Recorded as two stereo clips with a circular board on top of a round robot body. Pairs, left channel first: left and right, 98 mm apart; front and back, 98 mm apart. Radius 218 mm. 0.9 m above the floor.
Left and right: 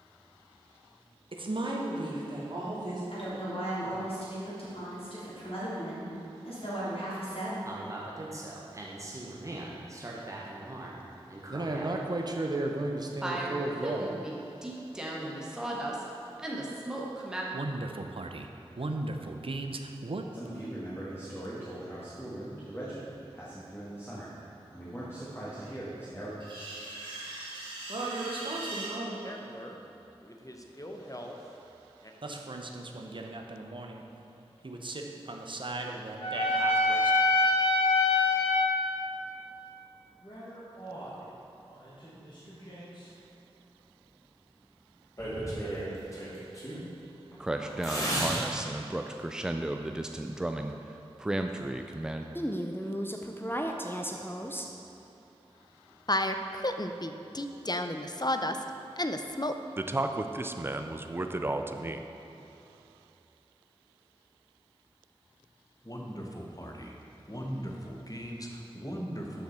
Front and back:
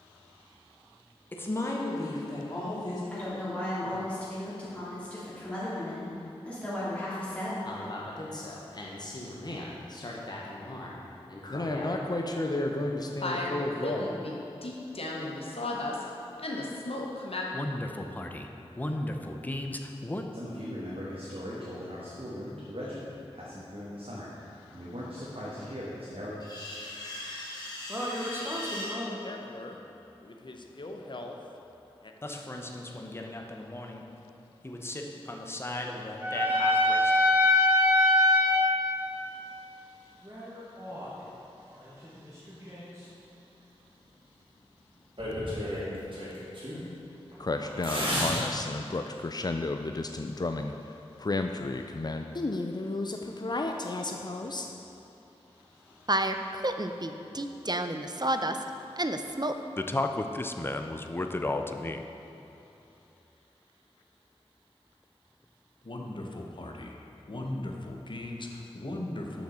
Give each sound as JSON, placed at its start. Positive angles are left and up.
{"t": 1.3, "sound": "a woman speaking", "azimuth_deg": -70, "distance_m": 1.3}
{"t": 3.1, "sound": "a woman speaking", "azimuth_deg": 80, "distance_m": 3.5}
{"t": 7.7, "sound": "a man speaking", "azimuth_deg": -35, "distance_m": 1.3}
{"t": 11.5, "sound": "a man speaking", "azimuth_deg": -45, "distance_m": 0.8}
{"t": 13.2, "sound": "a woman speaking", "azimuth_deg": -5, "distance_m": 1.7}
{"t": 17.5, "sound": "a man speaking", "azimuth_deg": -70, "distance_m": 0.7}
{"t": 20.3, "sound": "a man speaking", "azimuth_deg": 155, "distance_m": 1.4}
{"t": 26.4, "sound": "cutlery clinking", "azimuth_deg": -50, "distance_m": 1.9}
{"t": 27.9, "sound": "a woman speaking", "azimuth_deg": -115, "distance_m": 1.9}
{"t": 29.2, "sound": "a man speaking", "azimuth_deg": 35, "distance_m": 1.0}
{"t": 32.2, "sound": "a man speaking", "azimuth_deg": -65, "distance_m": 1.1}
{"t": 36.2, "sound": "a trumpet", "azimuth_deg": 110, "distance_m": 0.6}
{"t": 40.2, "sound": "a man speaking", "azimuth_deg": 120, "distance_m": 1.9}
{"t": 45.2, "sound": "tearing paper", "azimuth_deg": 150, "distance_m": 2.5}
{"t": 47.4, "sound": "a man speaking", "azimuth_deg": -10, "distance_m": 0.6}
{"t": 52.4, "sound": "a woman speaking", "azimuth_deg": 30, "distance_m": 0.7}
{"t": 56.1, "sound": "a woman speaking", "azimuth_deg": 135, "distance_m": 0.6}
{"t": 59.8, "sound": "a man speaking", "azimuth_deg": -45, "distance_m": 0.8}
{"t": 65.8, "sound": "a man speaking", "azimuth_deg": 40, "distance_m": 1.1}